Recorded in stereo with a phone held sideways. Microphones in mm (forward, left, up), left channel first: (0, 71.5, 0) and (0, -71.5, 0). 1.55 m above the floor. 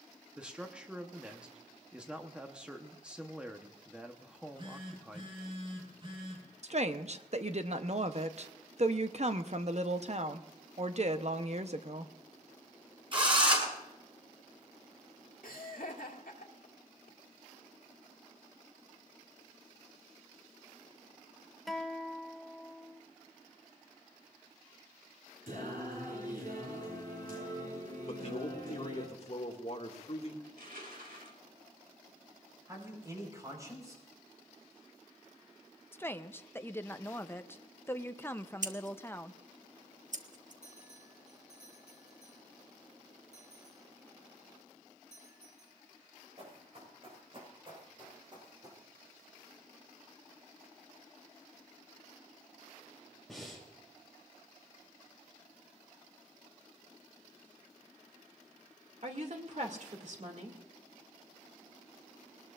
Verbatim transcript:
The structure of the nest is not without a certain similarity to that of the home occupied. Strange that you did not know of it, though you come from the little town, or did long years ago. But the old theory of the flow of water through the... Have you any conscience? Strange that you did not know of it, though you come from the little town. Are you then pressed for this money?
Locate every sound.
0.4 s a man speaking: 5° right (ahead or behind), 1.0 m
4.3 s a phone buzzing: 40° right (ahead or behind), 5.5 m
6.6 s a woman speaking: 50° right (ahead or behind), 0.9 m
13.1 s a drill: 40° right (ahead or behind), 6 m
15.4 s laughter: 90° left, 1.8 m
21.7 s a guitar: centre (ahead or behind), 1.6 m
25.5 s singing: 85° right, 9 m
28.1 s a man speaking: 45° left (ahead or behind), 2 m
30.4 s crushing: 85° right, 2.5 m
32.7 s a man speaking: 25° right (ahead or behind), 4.5 m
35.9 s a woman speaking: 15° left (ahead or behind), 0.6 m
38.6 s scissors: 60° right (ahead or behind), 1.3 m
40.6 s a bell: 55° right (ahead or behind), 9.5 m
46.4 s running footsteps: 45° right (ahead or behind), 8.5 m; by 48.8 s 25° right (ahead or behind), 5 m
53.3 s breathing: centre (ahead or behind), 4.5 m
59.0 s a woman speaking: 55° right (ahead or behind), 2.5 m